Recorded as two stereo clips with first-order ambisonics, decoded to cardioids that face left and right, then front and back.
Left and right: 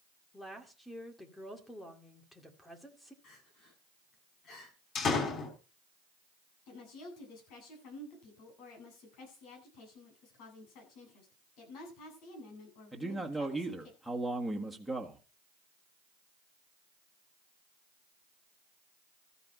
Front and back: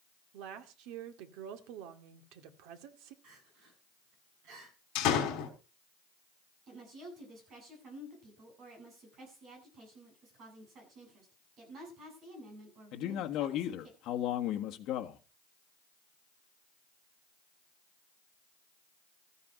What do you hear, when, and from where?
0.3 s a woman speaking: 170° left, 2 m
3.2 s crying: 135° left, 6.5 m
5.0 s a door slam: 35° left, 4 m
6.7 s a woman speaking: 125° left, 8.5 m
12.9 s a man speaking: 5° left, 1.4 m